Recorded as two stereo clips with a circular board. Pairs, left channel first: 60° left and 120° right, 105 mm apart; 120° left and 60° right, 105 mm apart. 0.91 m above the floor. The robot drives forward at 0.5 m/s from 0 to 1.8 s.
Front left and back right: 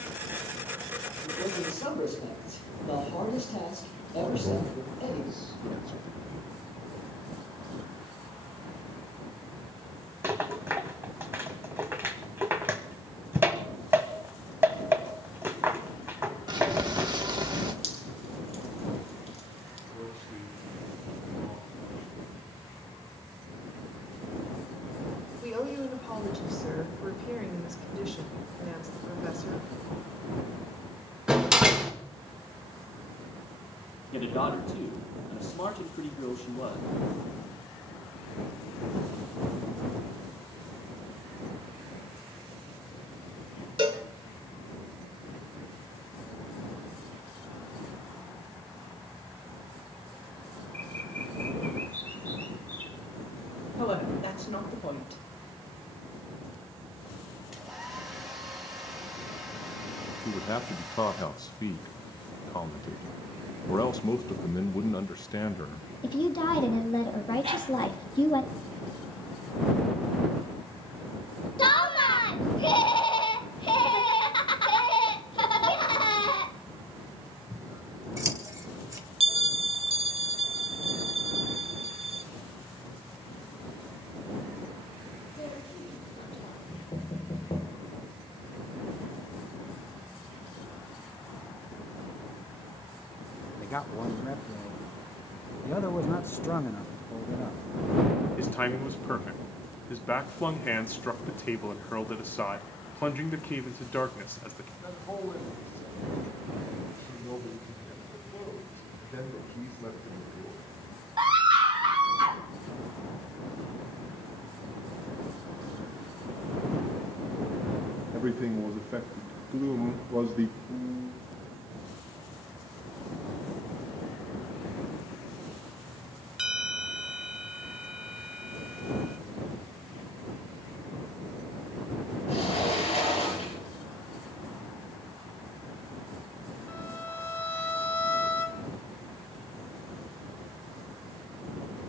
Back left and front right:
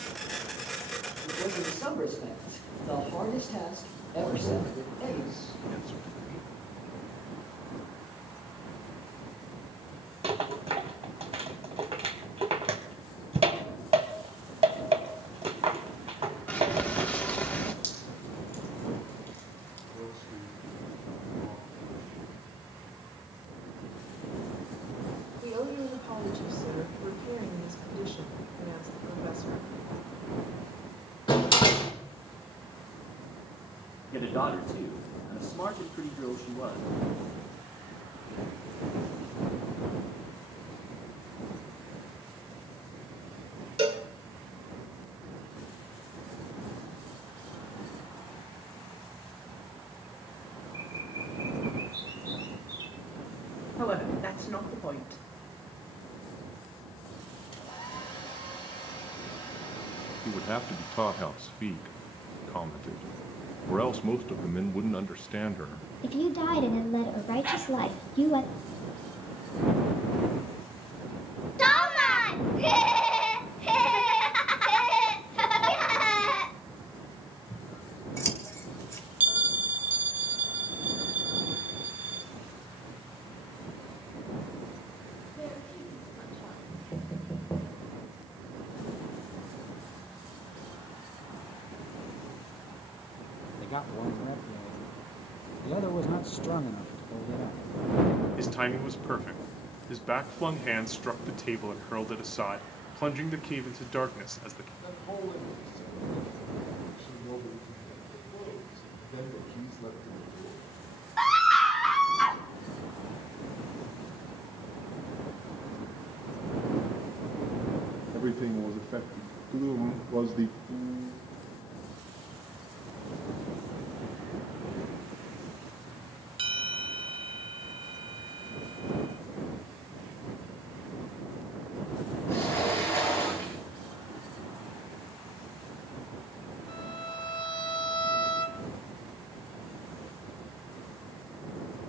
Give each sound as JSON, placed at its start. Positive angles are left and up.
{"t": 1.2, "sound": "a man speaking", "azimuth_deg": 45, "distance_m": 6.0}
{"t": 4.2, "sound": "a man speaking", "azimuth_deg": -155, "distance_m": 4.0}
{"t": 10.2, "sound": "a rattle", "azimuth_deg": -50, "distance_m": 1.6}
{"t": 16.5, "sound": "crumpling", "azimuth_deg": -165, "distance_m": 1.4}
{"t": 17.8, "sound": "dripping", "azimuth_deg": 50, "distance_m": 2.5}
{"t": 19.9, "sound": "a man speaking", "azimuth_deg": -5, "distance_m": 8.0}
{"t": 25.4, "sound": "a woman speaking", "azimuth_deg": -35, "distance_m": 3.5}
{"t": 31.3, "sound": "a door slam", "azimuth_deg": 160, "distance_m": 1.8}
{"t": 34.1, "sound": "a man speaking", "azimuth_deg": 60, "distance_m": 1.6}
{"t": 43.8, "sound": "a cowbell", "azimuth_deg": -85, "distance_m": 2.0}
{"t": 50.7, "sound": "a bird", "azimuth_deg": -10, "distance_m": 1.8}
{"t": 53.8, "sound": "a woman speaking", "azimuth_deg": 50, "distance_m": 3.5}
{"t": 57.5, "sound": "a hair dryer", "azimuth_deg": 155, "distance_m": 3.5}
{"t": 60.2, "sound": "a man speaking", "azimuth_deg": 50, "distance_m": 0.6}
{"t": 66.0, "sound": "a woman speaking", "azimuth_deg": 100, "distance_m": 1.4}
{"t": 67.4, "sound": "a dog barking", "azimuth_deg": -135, "distance_m": 4.0}
{"t": 71.6, "sound": "laughter", "azimuth_deg": 40, "distance_m": 0.7}
{"t": 77.5, "sound": "scissors", "azimuth_deg": 180, "distance_m": 1.6}
{"t": 79.2, "sound": "a bell", "azimuth_deg": -135, "distance_m": 0.6}
{"t": 85.3, "sound": "a woman speaking", "azimuth_deg": 45, "distance_m": 8.0}
{"t": 86.7, "sound": "knocking", "azimuth_deg": 60, "distance_m": 3.5}
{"t": 93.6, "sound": "a man speaking", "azimuth_deg": 125, "distance_m": 0.5}
{"t": 98.4, "sound": "a man speaking", "azimuth_deg": 45, "distance_m": 0.9}
{"t": 104.8, "sound": "a man speaking", "azimuth_deg": 130, "distance_m": 3.5}
{"t": 111.2, "sound": "a scream", "azimuth_deg": -155, "distance_m": 0.8}
{"t": 118.1, "sound": "a man speaking", "azimuth_deg": -60, "distance_m": 1.0}
{"t": 120.7, "sound": "a piano", "azimuth_deg": -20, "distance_m": 6.0}
{"t": 126.4, "sound": "a bell", "azimuth_deg": -35, "distance_m": 0.6}
{"t": 132.3, "sound": "a sliding door", "azimuth_deg": 55, "distance_m": 9.5}
{"t": 136.7, "sound": "a violin", "azimuth_deg": 125, "distance_m": 1.0}